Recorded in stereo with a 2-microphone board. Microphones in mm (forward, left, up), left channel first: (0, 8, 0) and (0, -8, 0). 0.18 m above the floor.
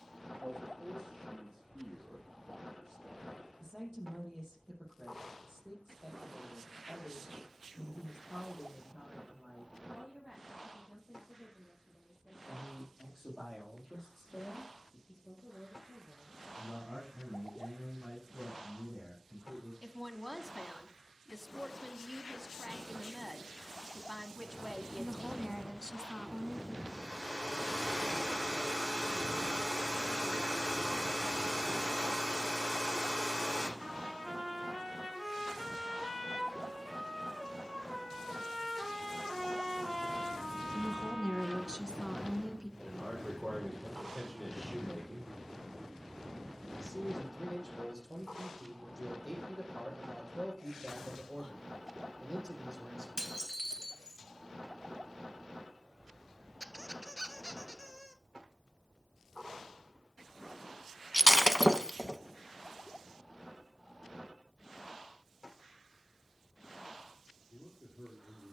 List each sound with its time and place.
0.4 s a man speaking: 15° right (ahead or behind), 7.5 m
3.6 s a woman speaking: 25° right (ahead or behind), 7 m
9.9 s a woman speaking: 25° right (ahead or behind), 8 m
12.5 s a man speaking: 5° right (ahead or behind), 5 m
15.1 s a woman speaking: 25° right (ahead or behind), 3.5 m
16.6 s a man speaking: 20° left (ahead or behind), 7.5 m
19.8 s a woman speaking: 20° left (ahead or behind), 1.0 m
25.0 s a woman speaking: 40° left (ahead or behind), 1.2 m
26.9 s a hair dryer: 25° right (ahead or behind), 8.5 m
33.8 s a trumpet: 40° right (ahead or behind), 6 m
40.7 s a woman speaking: 50° right (ahead or behind), 2.0 m
42.8 s a man speaking: 5° left (ahead or behind), 7 m
46.8 s a man speaking: 40° right (ahead or behind), 7 m
53.2 s dishes clattering: 40° right (ahead or behind), 1.5 m
56.6 s a squeak: 40° right (ahead or behind), 1.1 m
61.1 s breaking glass: 30° right (ahead or behind), 1.0 m
67.5 s a man speaking: centre (ahead or behind), 5 m